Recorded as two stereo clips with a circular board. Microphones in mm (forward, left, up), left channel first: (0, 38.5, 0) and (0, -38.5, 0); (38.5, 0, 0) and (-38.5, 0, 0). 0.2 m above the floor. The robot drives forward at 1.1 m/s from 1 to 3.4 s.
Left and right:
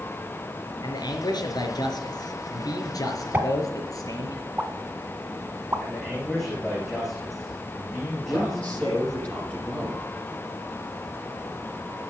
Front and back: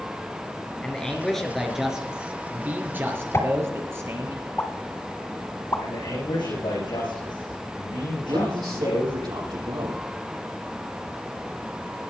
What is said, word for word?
And the English is like just, be just to those who abstain. And the English is like justice. Be just to those who talk to God.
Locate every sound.
0.8 s a man speaking: 80° left, 3.5 m; by 4.3 s 125° left, 4 m
3.3 s a pop: 30° right, 1.6 m; by 5.8 s 35° right, 1.5 m
5.8 s a man speaking: 5° left, 9.5 m
8.3 s a man speaking: 165° left, 8 m